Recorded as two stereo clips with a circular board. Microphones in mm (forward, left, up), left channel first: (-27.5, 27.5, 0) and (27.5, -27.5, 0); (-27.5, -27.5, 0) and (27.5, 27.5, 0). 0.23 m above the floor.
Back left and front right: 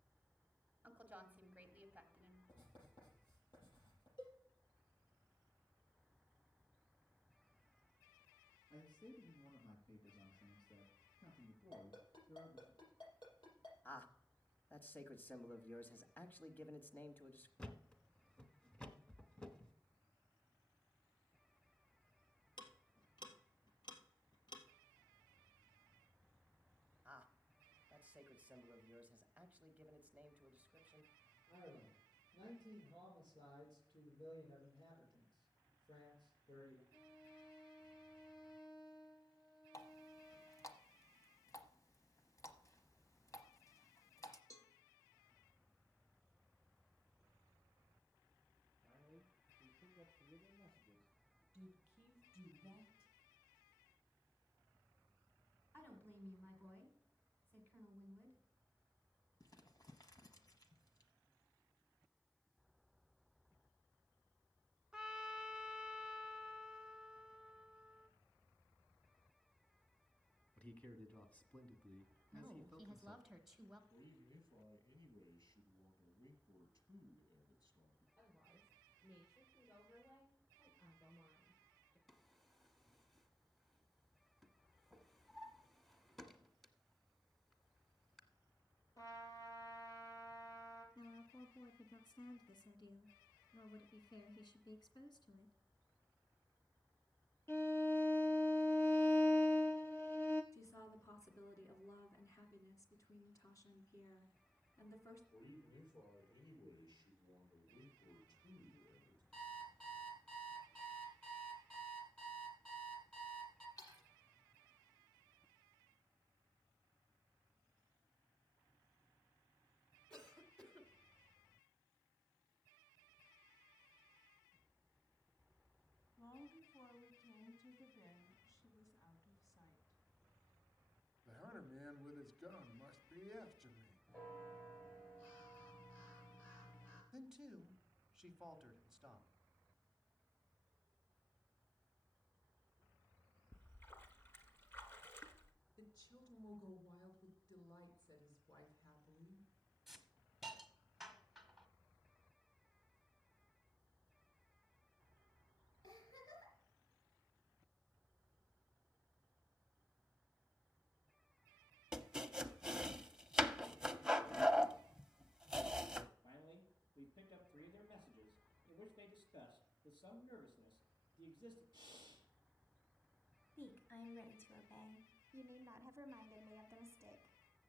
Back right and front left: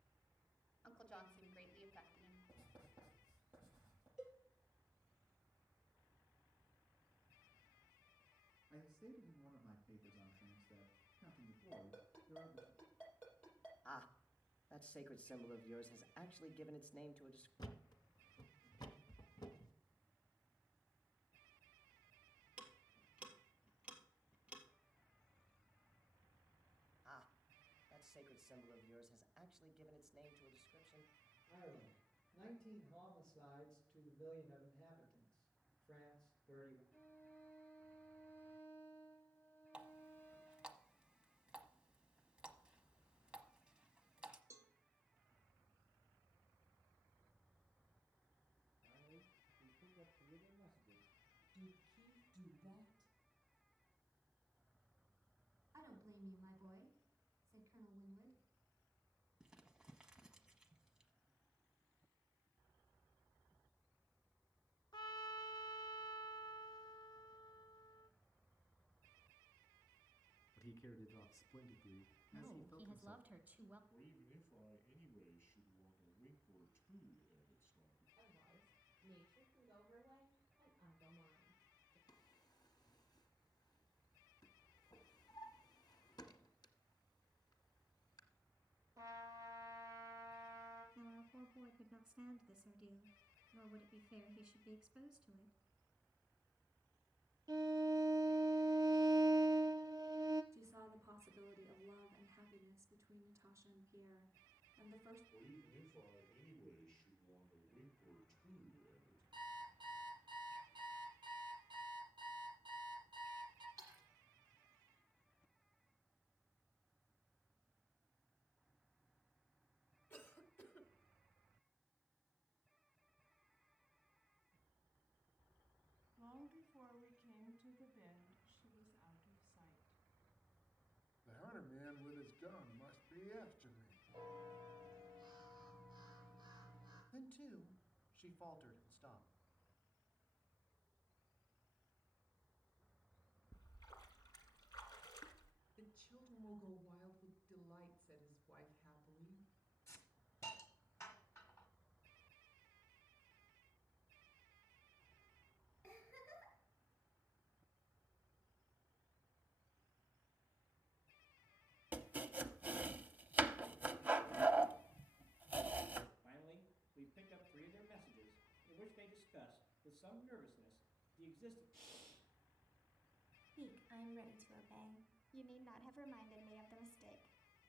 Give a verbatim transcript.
Uncle John seemed greatly affected. I have stated in one of my papers on chance that, counting the boys, there are the... Ah, that sacred symbol of yours has actually given its name to a description. Ah, that sacred symbol of yours has actually given its name to a description. Ireland, nineteen homicides to the million of inhabitants. France, thirty. I think that's really messages. Do please do that? I don't blame you, my boy, said Colonel Winwood. But he carried it off splendidly. No, he, he has loved her too well. Even if I anyway should want a wink or two at its start. Otherwise, nature can go her way, and I go mine. Our poor boy could not stand this ordeal, nor would it be fair he should be exposed to it. She saw the possibility of love and happiness between Natasha and Pierre, and the first... Well, even if I anyway should want a wink or two at it. Long before we came to the bend, she was out of sight. The hunter man with his gun must be after me. Then, too, she faltered and stopped. The children will go wild with delight, said his wife happily. We picked up three of their messages in which they discussed, with some nervousness, the existence... Speak, I am ready to obey. You need not have reminded me of the mistake.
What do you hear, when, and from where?
0.8 s a woman speaking: 80° right, 1.2 m
2.5 s writing: 115° left, 6.5 m
4.2 s a cowbell: 125° left, 3.5 m
8.7 s a man speaking: 125° left, 3 m
11.7 s a ringtone: 150° left, 5.5 m
13.8 s a man speaking: 170° left, 1.0 m
17.6 s a thud: 150° right, 1.0 m
22.6 s ticking: 120° left, 2.0 m
27.1 s a man speaking: 25° right, 1.0 m
31.5 s a man speaking: 145° left, 5.5 m
36.9 s a violin: 160° left, 1.4 m
39.7 s a running tap: 120° left, 1.0 m
44.5 s a cowbell: 90° left, 0.7 m
48.8 s a man speaking: 55° left, 4.5 m
51.5 s a woman speaking: 75° left, 5.5 m
55.7 s a woman speaking: 75° left, 2 m
59.4 s crumpling: 125° left, 0.9 m
64.9 s a trumpet: 125° right, 0.6 m
70.6 s a man speaking: 160° right, 1.5 m
72.3 s a woman speaking: 30° left, 0.9 m
73.9 s a man speaking: 165° left, 3.5 m
78.2 s a woman speaking: 85° left, 4.5 m
82.1 s a drawer: 140° right, 1.1 m
89.0 s a trumpet: 95° left, 2.5 m
91.0 s a woman speaking: 125° left, 2 m
97.5 s a violin: 75° left, 1.0 m
100.5 s a woman speaking: 95° left, 2.5 m
105.3 s a man speaking: 145° left, 5.5 m
109.3 s an alarm clock: 60° left, 3.5 m
113.8 s a splash: 95° left, 6 m
120.1 s a cough: 160° right, 1.4 m
126.2 s a woman speaking: 115° left, 2.0 m
131.2 s a man speaking: 135° right, 1.1 m
134.1 s a bell: 70° left, 4.5 m
137.1 s a man speaking: 115° right, 1.0 m
143.5 s a splash: 170° right, 1.3 m
145.8 s a woman speaking: 155° left, 2.5 m
149.9 s a hiss: 135° right, 1.5 m
155.8 s a giggle: 160° left, 4 m
161.9 s chopping: 20° left, 0.5 m
166.2 s a man speaking: 140° left, 3.5 m
171.7 s breathing: 135° left, 4 m
173.6 s a woman speaking: 95° left, 1.2 m
175.3 s a woman speaking: 60° right, 1.1 m